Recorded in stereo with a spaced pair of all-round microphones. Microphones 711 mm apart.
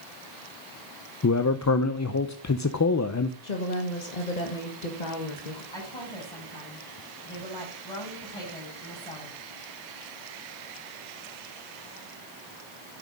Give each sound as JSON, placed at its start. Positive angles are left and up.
{"t": 1.2, "sound": "a man speaking", "side_deg": 25, "distance_m": 0.5}
{"t": 3.4, "sound": "a woman speaking", "side_deg": 70, "distance_m": 1.7}
{"t": 5.7, "sound": "a woman speaking", "side_deg": 55, "distance_m": 7.0}